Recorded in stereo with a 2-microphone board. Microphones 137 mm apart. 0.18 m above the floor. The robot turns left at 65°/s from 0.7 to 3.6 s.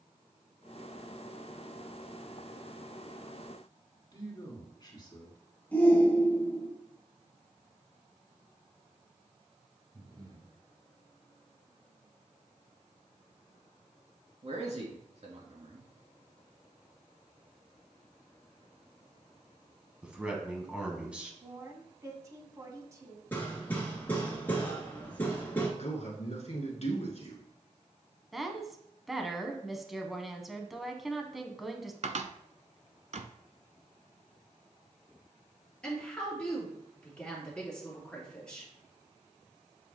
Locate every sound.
4.1 s a man speaking: 35° left (ahead or behind), 2 m
5.7 s a shout: 10° left (ahead or behind), 3.5 m
9.9 s breathing: 35° right (ahead or behind), 4 m
14.4 s a man speaking: 55° right (ahead or behind), 2.5 m
20.0 s a man speaking: 10° right (ahead or behind), 1.3 m
21.4 s a woman speaking: 25° right (ahead or behind), 1.3 m
23.3 s hammering: 15° left (ahead or behind), 2.5 m
25.8 s a man speaking: 60° left (ahead or behind), 2.0 m
28.3 s a woman speaking: centre (ahead or behind), 1.1 m
32.0 s a cupboard door: 60° right (ahead or behind), 0.5 m
35.8 s a woman speaking: 5° left (ahead or behind), 3.5 m